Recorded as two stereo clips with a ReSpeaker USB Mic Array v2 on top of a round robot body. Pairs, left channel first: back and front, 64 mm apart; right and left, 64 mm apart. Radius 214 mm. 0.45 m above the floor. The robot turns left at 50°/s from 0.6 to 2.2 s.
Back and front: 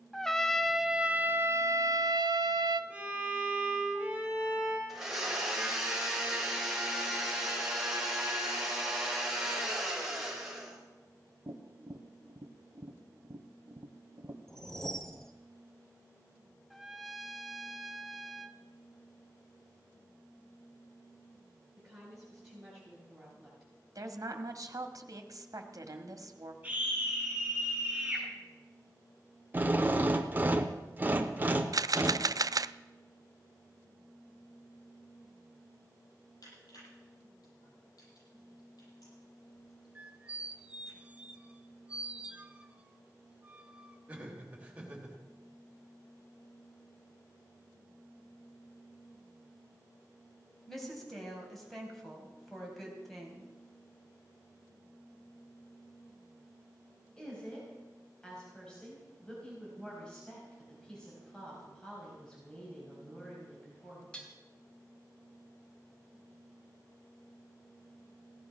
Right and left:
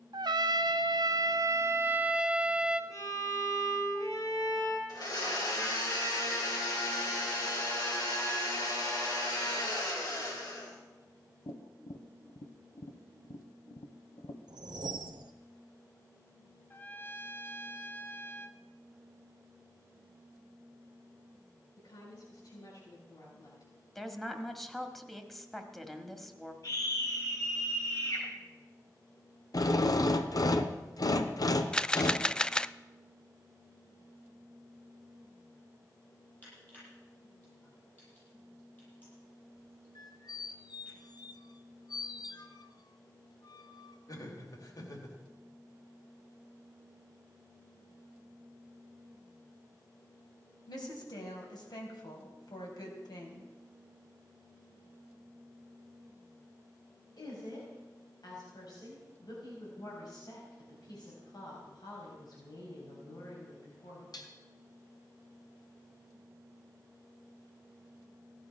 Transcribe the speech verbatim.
There's not much help to be expected in this world. Missus Dale is thankful for a good thing. Is it? asked Percy, looking with more respect at the piece of cloth Polly was waving alluringly before him.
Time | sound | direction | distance
0.1 | a trumpet | 95° left | 0.6 m
2.9 | a violin | 65° right | 7.5 m
4.9 | a blender | 85° right | 4 m
11.4 | tapping | 60° right | 0.9 m
14.5 | a whoosh | 95° left | 0.8 m
16.7 | a trumpet | 85° right | 1.2 m
21.8 | a woman speaking | 90° right | 9 m
23.9 | a woman speaking | 5° right | 1.8 m
26.6 | a scream | 70° right | 7.5 m
29.5 | a drill | 65° right | 1.0 m
31.7 | a camera shutter | 15° right | 0.5 m
36.4 | crushing | 155° right | 9.5 m
40.0 | a squeak | 75° right | 0.8 m
44.1 | laughter | 70° right | 3 m
50.7 | a woman speaking | 95° right | 4 m
57.2 | a woman speaking | 100° right | 4.5 m
64.1 | dishes clattering | 105° right | 2.5 m